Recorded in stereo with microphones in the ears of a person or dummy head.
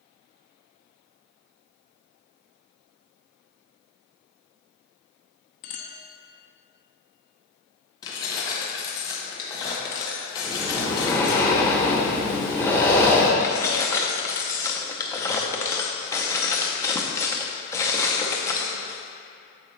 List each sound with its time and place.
5.6 s a clink: 50° left (ahead or behind), 1.0 m
8.0 s keys jangling: 20° left (ahead or behind), 1.0 m
10.4 s breathing: 15° left (ahead or behind), 0.9 m
13.4 s keys jangling: 15° left (ahead or behind), 0.5 m